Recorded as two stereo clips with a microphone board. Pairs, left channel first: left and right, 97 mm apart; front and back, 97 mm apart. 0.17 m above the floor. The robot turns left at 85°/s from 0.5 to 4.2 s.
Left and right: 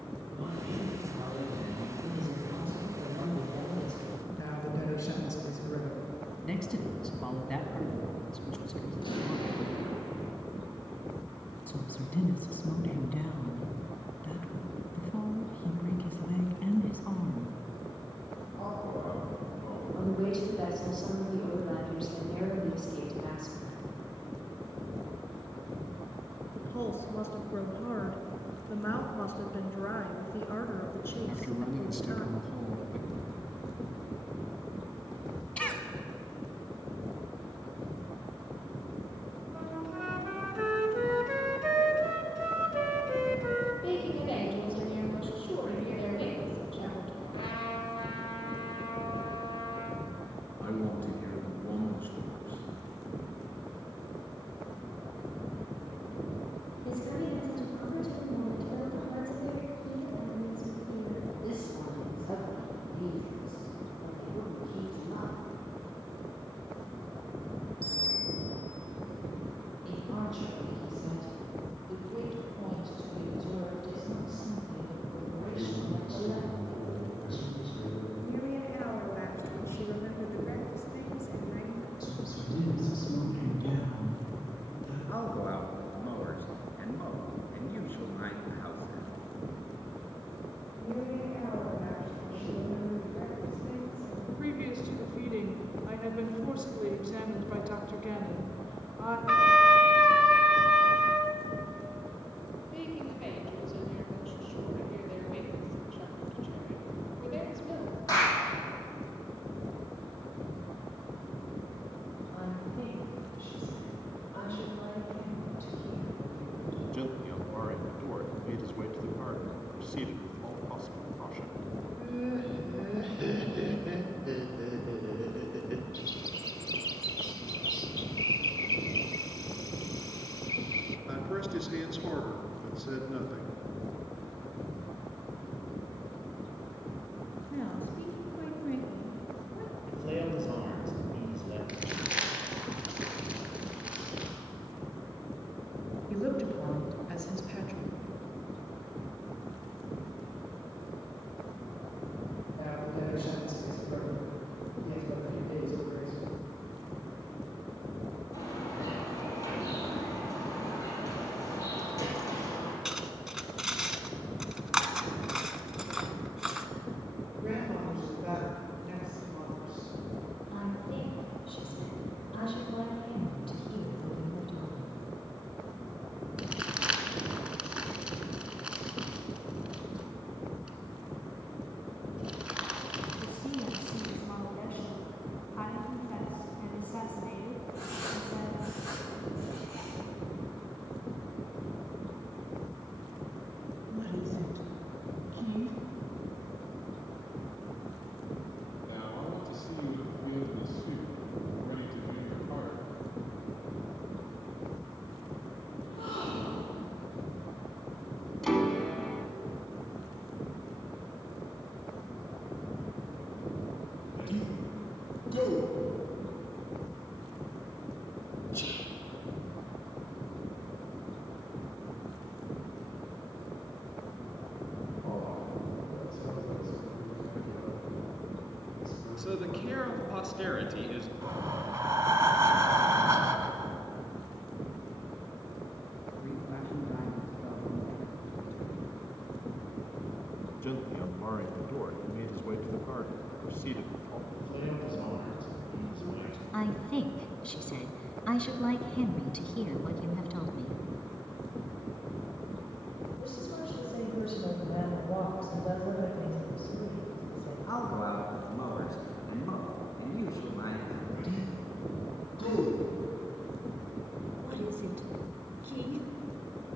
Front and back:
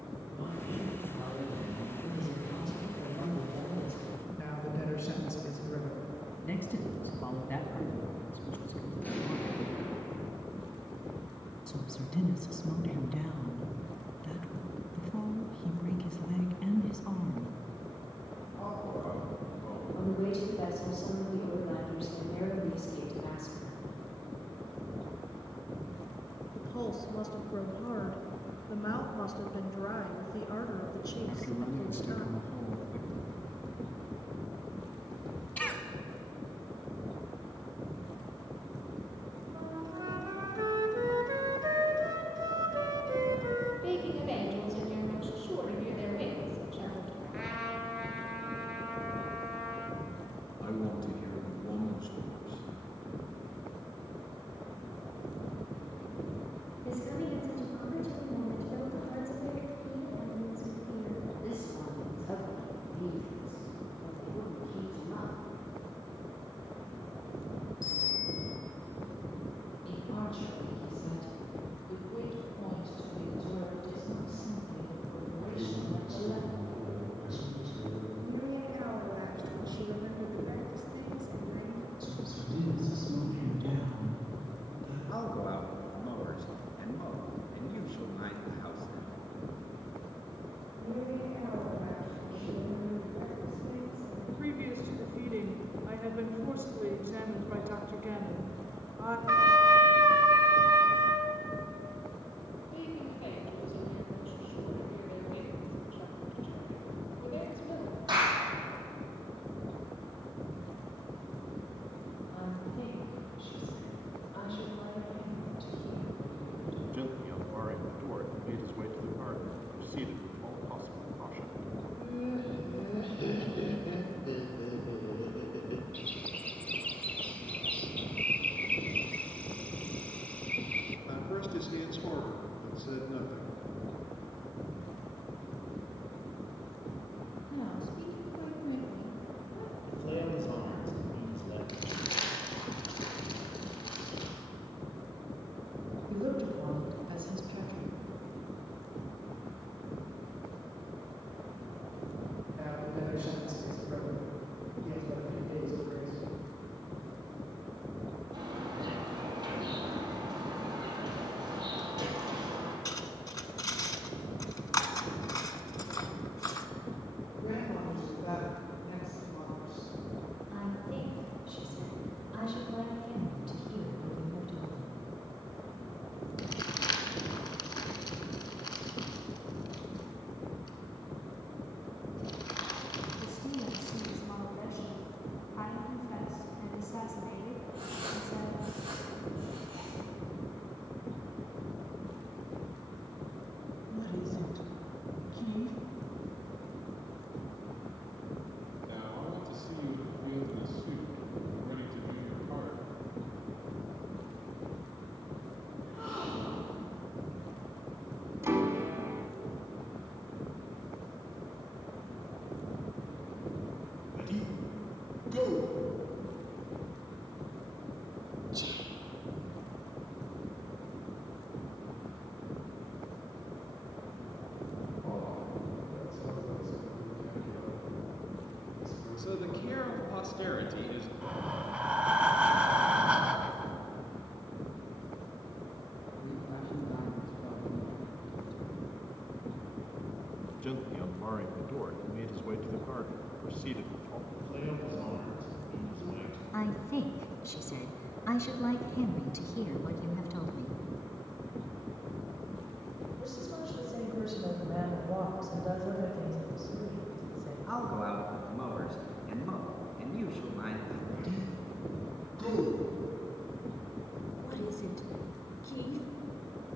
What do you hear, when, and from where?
0.3 s a man speaking: 50° right, 6 m; by 1.9 s 170° right, 6 m
2.0 s a man speaking: 30° right, 5 m; by 4.3 s 145° left, 5 m
4.4 s a man speaking: 50° left, 2.5 m
6.4 s a man speaking: 20° left, 1.3 m
8.9 s an explosion: 70° left, 2.5 m
11.7 s a woman speaking: 65° left, 1.1 m
18.5 s a man speaking: 60° left, 3.5 m
19.9 s a woman speaking: 5° left, 5 m
26.6 s a woman speaking: 35° left, 1.8 m
31.3 s a man speaking: straight ahead, 1.2 m
33.1 s tapping: 130° left, 5.5 m
35.6 s a cough: 40° left, 1.1 m
39.5 s a flute: 170° right, 1.5 m
43.8 s a woman speaking: 90° left, 5 m
47.2 s a trumpet: 90° left, 2.5 m
50.6 s a man speaking: 25° left, 3 m
56.9 s a woman speaking: 60° left, 3 m
61.4 s a woman speaking: 55° left, 3 m
67.8 s a bicycle bell: 95° left, 4.5 m
69.8 s a woman speaking: 5° right, 5.5 m
75.4 s a man speaking: 100° left, 6 m
78.2 s a woman speaking: 145° left, 3 m
82.0 s a woman speaking: 135° left, 6.5 m
85.1 s a man speaking: 30° left, 1.8 m
90.8 s a woman speaking: 165° left, 3.5 m
94.4 s a woman speaking: 145° right, 1.1 m
99.3 s a trumpet: 170° right, 1.1 m
102.7 s a woman speaking: 5° left, 3.5 m
108.1 s a clap: 140° left, 5 m
112.3 s a woman speaking: 25° left, 6.5 m
116.9 s a man speaking: 150° left, 1.4 m
121.8 s laughter: 10° right, 2 m
125.9 s a bird: 70° left, 0.5 m
131.1 s a man speaking: 5° right, 2 m
137.5 s a woman speaking: 20° left, 2.5 m
139.9 s a man speaking: 10° right, 4 m
141.7 s crumpling: 15° right, 2 m
146.1 s a woman speaking: 175° left, 3 m
152.6 s a man speaking: 105° left, 6 m
158.3 s a bird: 140° left, 3.5 m
162.8 s cutlery clinking: 10° right, 0.9 m
167.4 s a woman speaking: 10° right, 3 m
170.5 s a woman speaking: 100° left, 5.5 m
176.4 s crumpling: 15° right, 1.3 m
183.2 s a woman speaking: 30° left, 1.7 m
187.7 s writing: 150° left, 5 m
193.9 s a woman speaking: 30° right, 2.5 m
198.8 s a man speaking: 135° left, 3 m
205.8 s a gasp: 80° left, 4.5 m
208.4 s a piano: 170° left, 1.0 m
214.2 s a man speaking: 80° left, 4.5 m
218.5 s whispering: 145° left, 1.9 m
225.0 s a man speaking: 55° left, 3.5 m
229.2 s a man speaking: 5° right, 1.5 m
231.2 s breathing: 110° right, 1.2 m
236.2 s a man speaking: 30° left, 3 m
240.6 s a man speaking: 60° left, 1.1 m
244.3 s a man speaking: 75° left, 4 m
246.5 s a woman speaking: 25° left, 1.2 m
253.2 s a woman speaking: 95° left, 6 m
257.7 s a man speaking: 85° left, 1.6 m
261.1 s a man speaking: 85° left, 5 m
264.4 s a woman speaking: 35° right, 1.4 m